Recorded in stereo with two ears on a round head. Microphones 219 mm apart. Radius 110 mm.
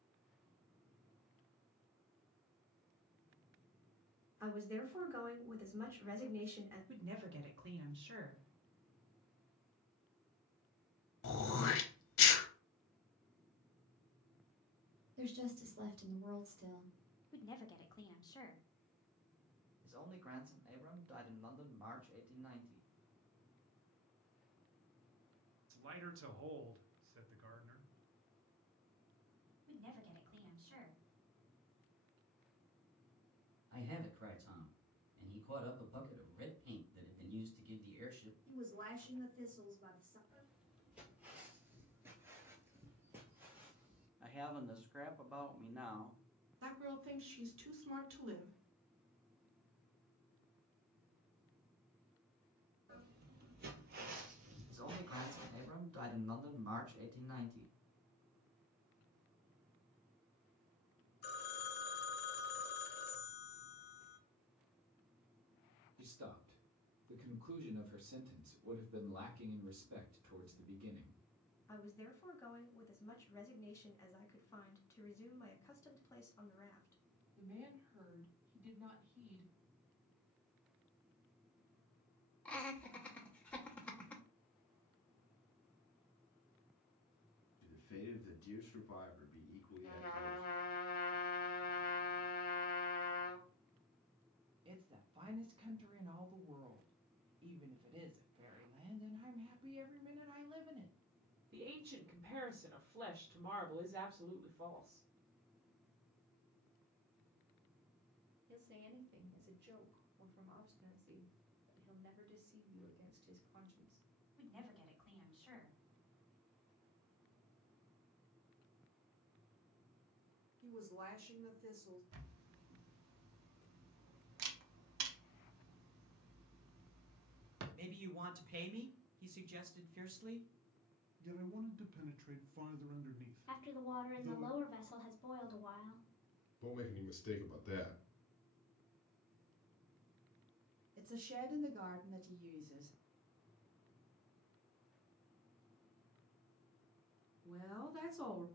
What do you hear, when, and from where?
4.4 s a woman speaking: 10° right (ahead or behind), 1.5 m
6.9 s a woman speaking: 45° right (ahead or behind), 1.2 m
11.2 s throat clearing: 55° left (ahead or behind), 0.7 m
15.2 s a woman speaking: 40° right (ahead or behind), 1.3 m
17.3 s a woman speaking: 15° left (ahead or behind), 0.6 m
19.8 s a man speaking: 5° right (ahead or behind), 0.8 m
25.7 s a man speaking: 55° right (ahead or behind), 0.7 m
29.7 s a woman speaking: 60° right (ahead or behind), 1.9 m
33.7 s a man speaking: 65° right (ahead or behind), 1.9 m
38.5 s a woman speaking: 35° right (ahead or behind), 1.4 m
40.3 s footsteps: 5° right (ahead or behind), 1.3 m
44.2 s a man speaking: 5° right (ahead or behind), 0.7 m
46.6 s a woman speaking: 55° right (ahead or behind), 1.2 m
52.9 s footsteps: 40° right (ahead or behind), 1.2 m; by 55.7 s 5° right (ahead or behind), 1.2 m
54.7 s a man speaking: 65° right (ahead or behind), 2 m
61.2 s a phone ringing: 45° left (ahead or behind), 0.6 m
66.0 s a man speaking: 60° right (ahead or behind), 1.2 m
71.7 s a woman speaking: 10° left (ahead or behind), 1.0 m
77.4 s a woman speaking: 5° right (ahead or behind), 2 m
82.5 s laughter: 5° left (ahead or behind), 0.8 m
87.6 s a man speaking: 60° left (ahead or behind), 1.2 m
89.8 s a trumpet: 35° left (ahead or behind), 0.7 m
94.7 s a woman speaking: 20° right (ahead or behind), 0.5 m
101.5 s a woman speaking: 45° right (ahead or behind), 1.4 m
108.5 s a woman speaking: 45° right (ahead or behind), 1.5 m
114.4 s a woman speaking: 5° right (ahead or behind), 2.0 m
120.6 s a woman speaking: 40° right (ahead or behind), 1.2 m
122.1 s a camera shutter: 70° right (ahead or behind), 0.6 m
127.8 s a man speaking: 35° right (ahead or behind), 0.7 m
131.2 s a man speaking: 35° right (ahead or behind), 0.6 m
133.5 s a woman speaking: 20° left (ahead or behind), 1.2 m
136.6 s a man speaking: 60° left (ahead or behind), 1.4 m
141.0 s a woman speaking: 35° right (ahead or behind), 0.7 m
147.4 s a woman speaking: centre (ahead or behind), 1.4 m